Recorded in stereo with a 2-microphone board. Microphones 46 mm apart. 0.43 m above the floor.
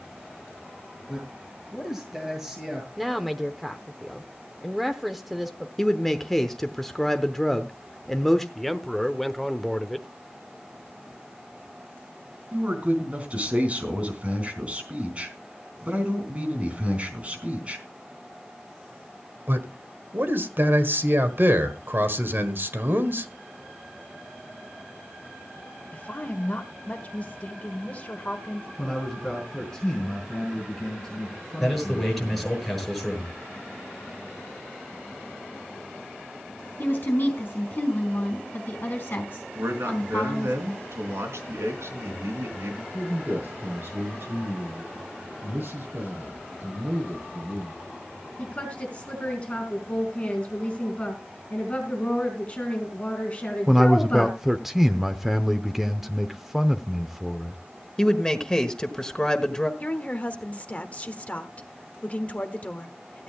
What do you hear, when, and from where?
1.1 s a man speaking: 5° right (ahead or behind), 6.5 m
3.0 s a woman speaking: centre (ahead or behind), 0.8 m
5.8 s a man speaking: 5° left (ahead or behind), 0.9 m
8.6 s a man speaking: 5° left (ahead or behind), 0.9 m
12.5 s a man speaking: 25° right (ahead or behind), 4 m
19.5 s a man speaking: 50° right (ahead or behind), 1.6 m
25.9 s a woman speaking: 30° left (ahead or behind), 1.6 m
28.8 s a man speaking: 15° left (ahead or behind), 5 m
31.6 s a man speaking: 5° left (ahead or behind), 7 m
36.8 s a woman speaking: 45° left (ahead or behind), 4 m
39.5 s a man speaking: 70° right (ahead or behind), 4 m
42.9 s a man speaking: 40° right (ahead or behind), 9.5 m
48.4 s a woman speaking: 25° left (ahead or behind), 3.5 m
53.7 s a man speaking: 5° right (ahead or behind), 0.8 m
58.0 s a man speaking: 15° left (ahead or behind), 1.2 m
59.8 s a woman speaking: 35° left (ahead or behind), 1.3 m